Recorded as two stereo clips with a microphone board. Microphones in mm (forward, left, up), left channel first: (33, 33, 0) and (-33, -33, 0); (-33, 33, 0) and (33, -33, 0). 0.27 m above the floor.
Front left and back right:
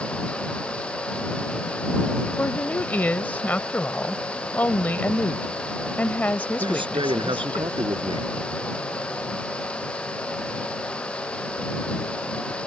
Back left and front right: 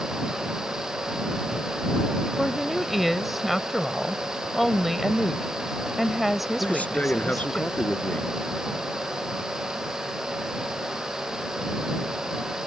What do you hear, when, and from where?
2.4 s a woman speaking: 40° left
6.6 s a man speaking: 150° right